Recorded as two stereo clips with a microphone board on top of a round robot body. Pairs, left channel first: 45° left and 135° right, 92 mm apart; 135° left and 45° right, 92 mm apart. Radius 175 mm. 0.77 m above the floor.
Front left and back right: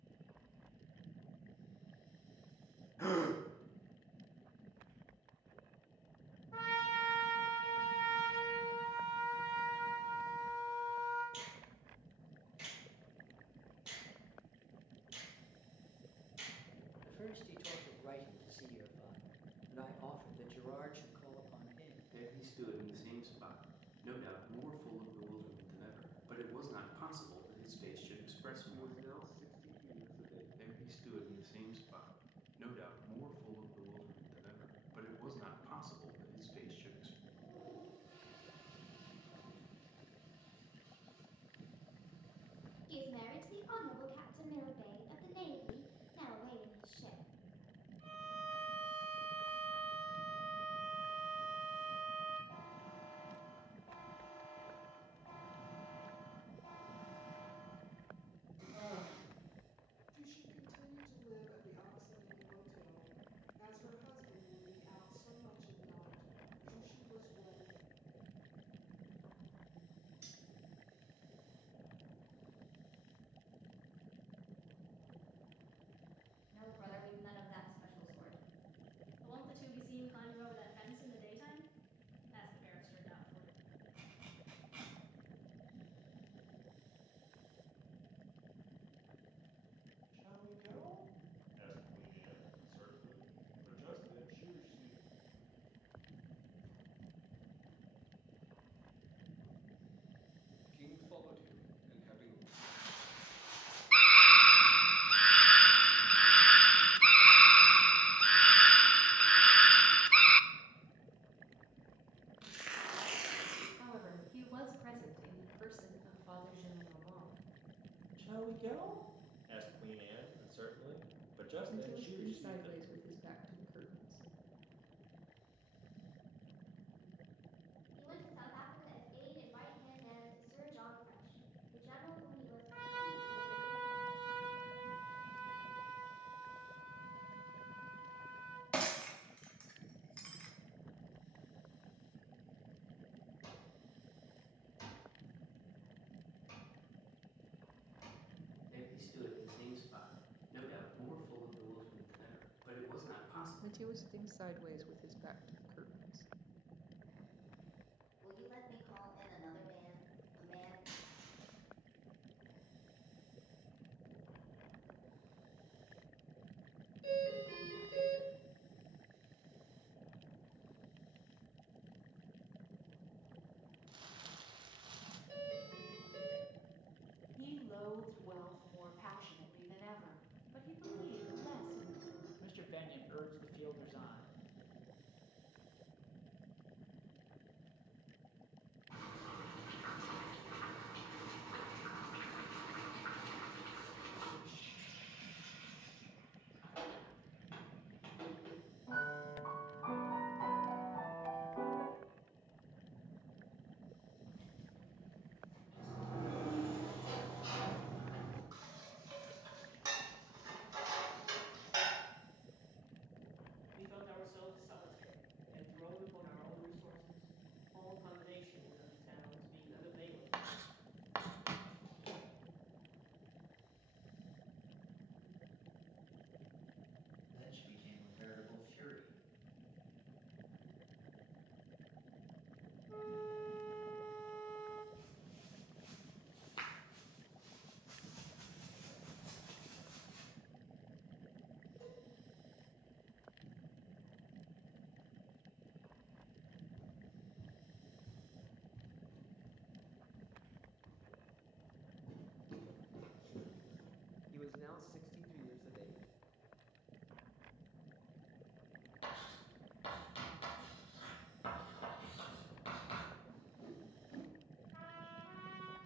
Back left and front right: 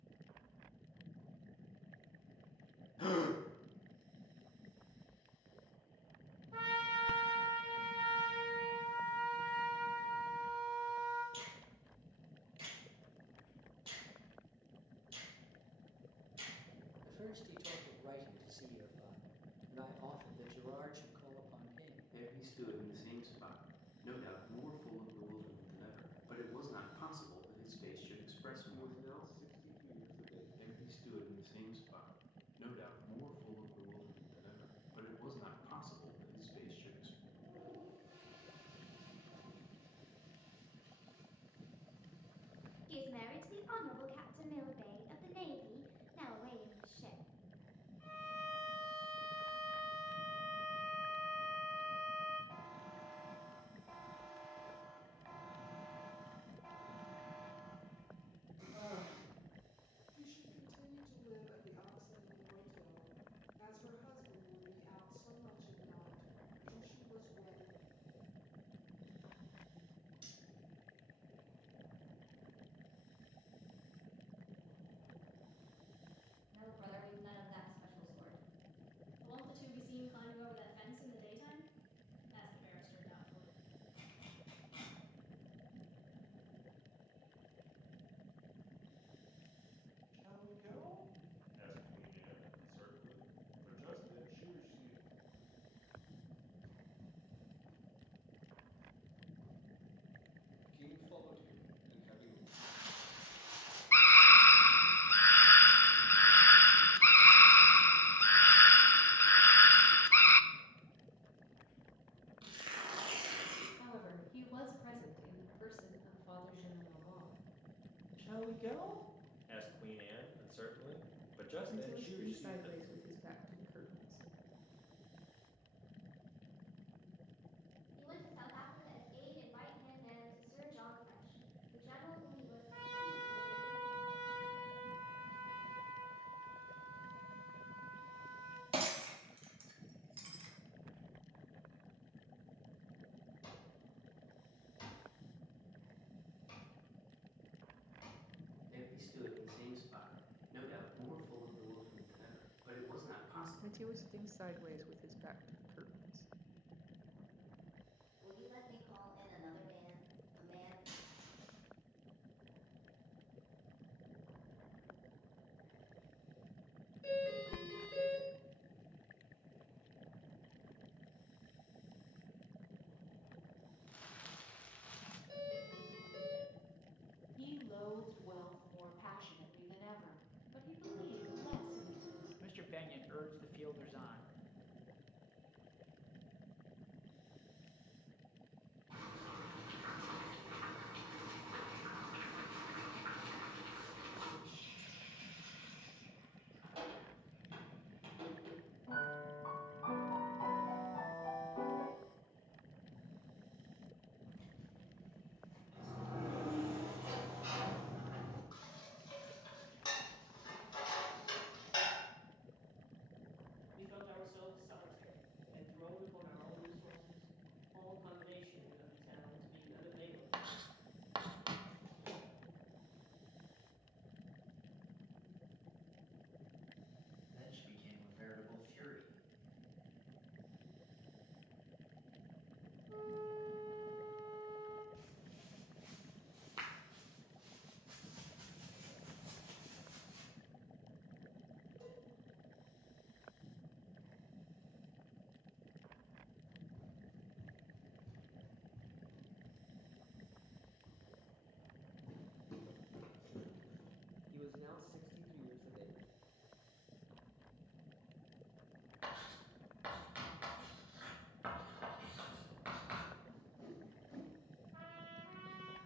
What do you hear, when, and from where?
3.0 s a gasp: 110° left, 0.6 m
6.5 s a trumpet: 10° right, 2 m
11.3 s a finger snap: 55° right, 4 m
17.0 s a man speaking: 25° right, 1.5 m
22.1 s a man speaking: 175° left, 1.8 m
28.7 s a man speaking: 170° left, 2.5 m
30.6 s a man speaking: 140° left, 2.0 m
37.3 s a toilet flushing: 20° right, 4.5 m
42.9 s a woman speaking: 65° left, 1.5 m
48.0 s a violin: 155° right, 1.5 m
52.5 s a buzzer: 45° left, 1.1 m
58.6 s a cough: 90° right, 2.0 m
60.1 s a woman speaking: 90° left, 3 m
66.6 s a thud: 10° right, 4.5 m
70.2 s keys jangling: 75° right, 1.7 m
76.5 s a woman speaking: 25° right, 3 m
79.2 s a woman speaking: 115° left, 2.5 m
83.9 s a zipper: 150° left, 2.5 m
90.1 s a man speaking: 95° right, 2 m
95.0 s running footsteps: 110° right, 1.1 m; by 101.7 s 40° left, 3.5 m
100.7 s a man speaking: 125° left, 1.9 m
102.5 s crumpling: 20° right, 4.5 m
103.9 s a scream: 115° left, 0.6 m
112.4 s tearing paper: 55° right, 1.5 m
113.8 s a woman speaking: 150° left, 1.6 m
118.2 s a man speaking: 150° right, 1.2 m
121.7 s a woman speaking: 105° right, 0.9 m
128.0 s a woman speaking: 95° left, 3 m
132.7 s a trumpet: 60° right, 1.8 m
138.7 s breaking glass: 35° right, 1.0 m
143.4 s an alarm clock: 95° left, 3 m
148.7 s a man speaking: straight ahead, 4.5 m
153.6 s a woman speaking: 100° right, 0.6 m
158.2 s a woman speaking: 25° right, 1.9 m
160.8 s a dropped coin: 60° right, 0.6 m
167.0 s a doorbell: 75° left, 4.5 m
173.9 s crumpling: 150° right, 0.8 m
175.3 s a doorbell: 75° right, 2.5 m
177.4 s a woman speaking: 105° left, 1.7 m
180.8 s a guitar: straight ahead, 4 m
182.4 s a man speaking: 65° left, 1.2 m
188.9 s boiling: 10° right, 3 m
194.4 s a running tap: 25° right, 3 m
198.9 s a piano: 100° left, 1.5 m
204.3 s footsteps: 85° left, 1.2 m
205.7 s a sliding door: 20° left, 4 m
208.5 s dishes clattering: 170° left, 2 m
213.8 s a man speaking: 75° right, 3 m
220.3 s writing: 75° right, 0.7 m
221.7 s a drawer: 25° left, 0.8 m
227.3 s a man speaking: 60° left, 4 m
232.9 s a flute: 25° right, 0.7 m
234.9 s footsteps: 85° left, 1.0 m; by 240.3 s 20° right, 3.5 m
241.8 s a cowbell: 10° right, 4.5 m
246.5 s running footsteps: 155° left, 0.7 m; by 252.0 s 20° right, 3.5 m
252.1 s footsteps: 75° left, 1.9 m; by 253.9 s 80° left, 1.0 m
254.3 s a man speaking: 40° right, 1.1 m
259.0 s writing: 30° left, 2.5 m
263.3 s a whoosh: 75° left, 3 m
264.7 s a trumpet: 15° right, 2.5 m